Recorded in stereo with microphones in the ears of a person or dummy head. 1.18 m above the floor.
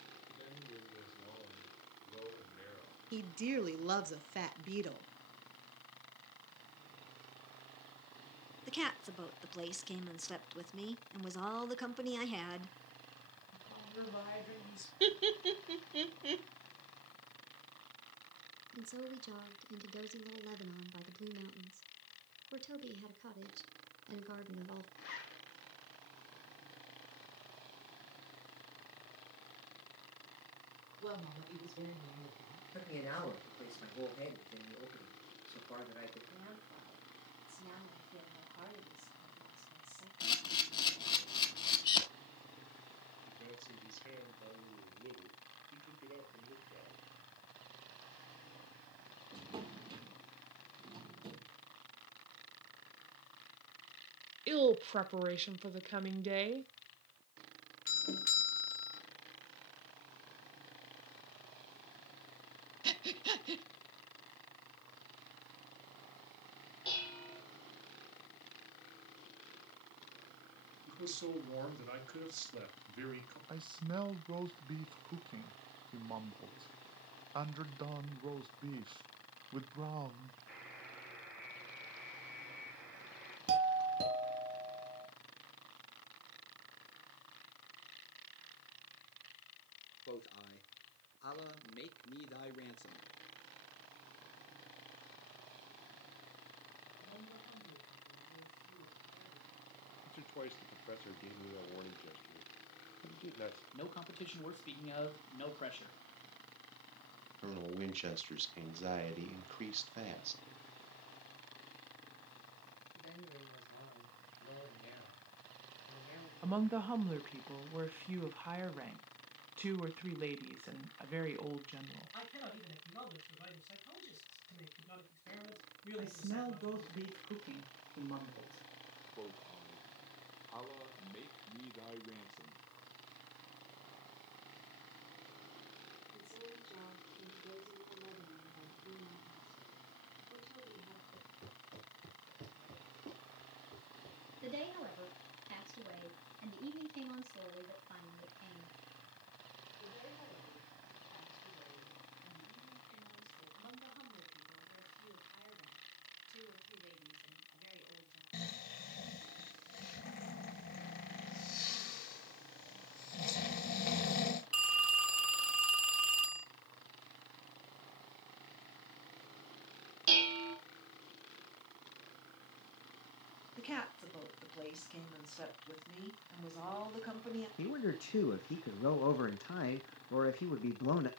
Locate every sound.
0.3 s a man speaking: 40° left (ahead or behind), 5 m; by 3.0 s 15° left (ahead or behind), 5.5 m
3.1 s a woman speaking: 40° right (ahead or behind), 0.9 m
8.7 s a woman speaking: 5° left (ahead or behind), 0.8 m
13.5 s a woman speaking: 65° left (ahead or behind), 2.5 m
15.0 s laughter: 30° right (ahead or behind), 0.7 m
18.7 s a woman speaking: 55° right (ahead or behind), 1.2 m
25.0 s a zipper: 50° left (ahead or behind), 1.8 m
31.0 s a woman speaking: 60° right (ahead or behind), 3.5 m
32.7 s a man speaking: 20° left (ahead or behind), 6 m
36.3 s a woman speaking: 40° right (ahead or behind), 3 m
40.2 s a camera shutter: 30° left (ahead or behind), 1.3 m
43.2 s a man speaking: 50° right (ahead or behind), 2.5 m
49.3 s a drawer: 25° right (ahead or behind), 1.0 m
54.5 s a woman speaking: 30° right (ahead or behind), 0.8 m
57.9 s a doorbell: 40° left (ahead or behind), 0.6 m
62.8 s breathing: 20° right (ahead or behind), 0.6 m
66.8 s dishes clattering: 25° left (ahead or behind), 3 m
70.9 s a man speaking: 65° right (ahead or behind), 2.5 m
73.5 s a man speaking: 30° right (ahead or behind), 0.7 m
80.5 s a buzzer: 5° left (ahead or behind), 5 m
83.5 s a doorbell: 55° right (ahead or behind), 3 m
90.1 s a man speaking: 55° left (ahead or behind), 0.9 m
97.0 s a woman speaking: 70° left (ahead or behind), 4 m
100.0 s a man speaking: 35° left (ahead or behind), 0.8 m
103.7 s a man speaking: 30° left (ahead or behind), 1.2 m
107.4 s a man speaking: 35° right (ahead or behind), 1.5 m
113.0 s a man speaking: 80° left, 4.5 m
116.4 s a woman speaking: 15° right (ahead or behind), 0.9 m
122.1 s a man speaking: 25° left (ahead or behind), 7 m
126.0 s a man speaking: 75° right (ahead or behind), 2 m
129.2 s a man speaking: 5° right (ahead or behind), 1.2 m
136.1 s a woman speaking: 30° right (ahead or behind), 4 m
141.1 s footsteps: 40° right (ahead or behind), 5.5 m; by 144.2 s 50° right (ahead or behind), 3 m
144.4 s a woman speaking: 45° right (ahead or behind), 5 m
149.8 s a woman speaking: 35° left (ahead or behind), 5.5 m
153.6 s a woman speaking: 75° right (ahead or behind), 3 m
158.3 s snoring: 55° left (ahead or behind), 0.6 m
164.5 s a phone ringing: centre (ahead or behind), 0.9 m
170.1 s dishes clattering: 85° right, 1.9 m
173.6 s a woman speaking: 5° right (ahead or behind), 2.5 m
177.6 s a man speaking: 75° left (ahead or behind), 0.7 m